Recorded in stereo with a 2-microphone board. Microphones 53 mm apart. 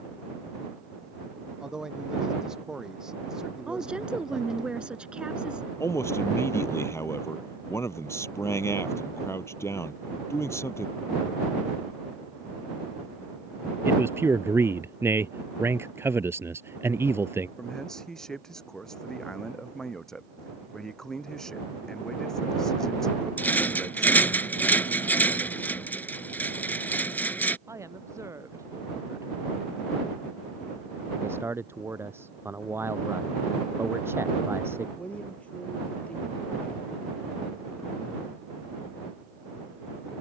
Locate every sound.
1.6 s a man speaking: 10° right (ahead or behind)
3.7 s a woman speaking: 20° right (ahead or behind)
5.8 s a man speaking: 65° left (ahead or behind)
13.8 s a man speaking: 55° right (ahead or behind)
17.6 s a man speaking: 10° left (ahead or behind)
23.4 s a rattle: 35° left (ahead or behind)
27.7 s a woman speaking: 70° right (ahead or behind)
31.2 s a man speaking: 50° right (ahead or behind)
35.0 s a woman speaking: 25° left (ahead or behind)